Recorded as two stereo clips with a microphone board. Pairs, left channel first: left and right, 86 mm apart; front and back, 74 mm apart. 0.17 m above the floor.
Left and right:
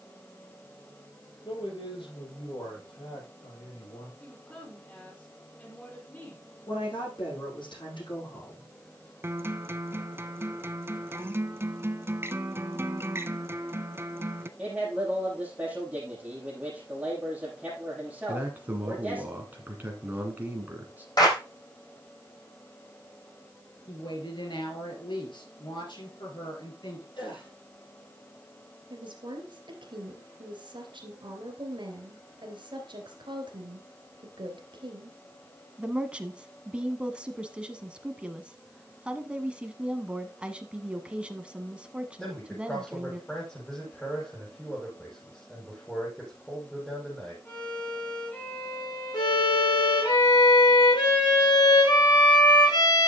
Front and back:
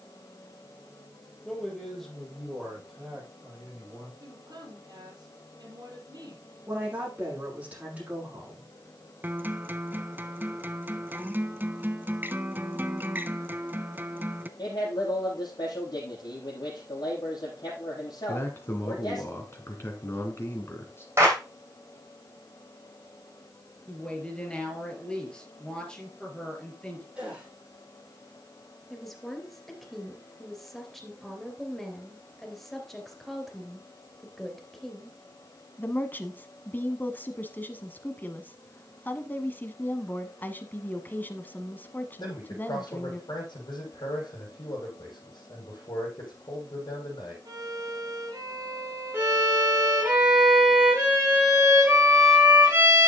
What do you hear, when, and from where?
1.4 s a man speaking: 85° left, 5.5 m; by 4.1 s 95° left, 6.5 m
4.2 s a woman speaking: 155° left, 5 m
6.7 s a woman speaking: 110° left, 7.5 m
9.2 s a guitar: 130° right, 0.6 m
14.6 s a man speaking: 15° right, 4 m
18.3 s a man speaking: 35° right, 2 m
21.2 s a clap: 130° left, 6 m
23.9 s a woman speaking: 75° left, 4 m
27.1 s a gasp: 105° left, 7.5 m
28.9 s a woman speaking: 85° right, 3 m
35.8 s a woman speaking: 25° right, 1.1 m
42.2 s a man speaking: 10° left, 5.5 m
47.5 s a violin: 145° left, 6 m
49.1 s a violin: 120° left, 5.5 m